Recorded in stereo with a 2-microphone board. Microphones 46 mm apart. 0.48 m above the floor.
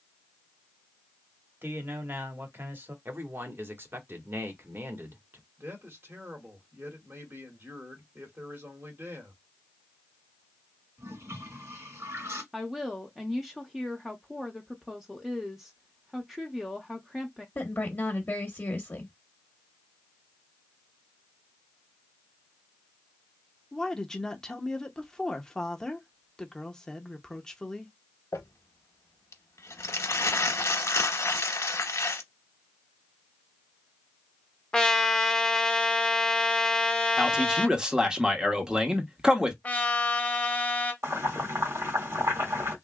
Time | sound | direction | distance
1.6 | a man speaking | 50° right (ahead or behind) | 1.2 m
3.0 | a man speaking | 55° right (ahead or behind) | 1.1 m
5.6 | a man speaking | 55° right (ahead or behind) | 2.0 m
11.0 | a toilet flushing | 85° right | 2 m
12.5 | a woman speaking | 10° right (ahead or behind) | 0.8 m
17.6 | a woman speaking | 40° left (ahead or behind) | 1.3 m
23.7 | a woman speaking | 15° left (ahead or behind) | 0.7 m
28.3 | crumpling | 75° left (ahead or behind) | 0.8 m
34.7 | a trumpet | 15° left (ahead or behind) | 0.6 m
37.2 | a man speaking | 15° right (ahead or behind) | 0.9 m
39.6 | a trumpet | 30° left (ahead or behind) | 1.0 m
41.0 | boiling | 65° right (ahead or behind) | 1.7 m